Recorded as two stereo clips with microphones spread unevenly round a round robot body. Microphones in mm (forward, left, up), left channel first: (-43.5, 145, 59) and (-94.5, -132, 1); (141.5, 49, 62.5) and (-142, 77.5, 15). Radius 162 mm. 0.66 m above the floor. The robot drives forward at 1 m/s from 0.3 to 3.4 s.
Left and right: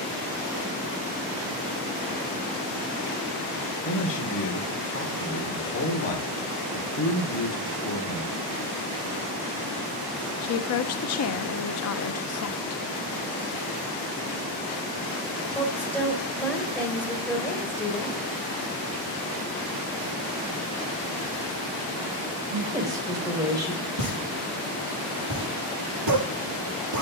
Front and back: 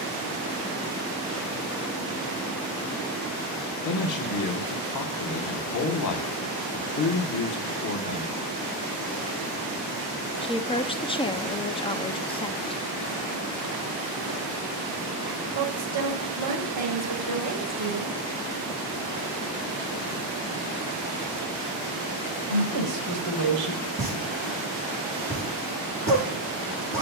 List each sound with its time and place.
3.8 s a man speaking: 20° left, 1.4 m
10.4 s a woman speaking: 70° left, 0.8 m
15.6 s a woman speaking: 165° left, 4 m
22.5 s a woman speaking: 175° right, 4 m
24.0 s a pop: 125° right, 6.5 m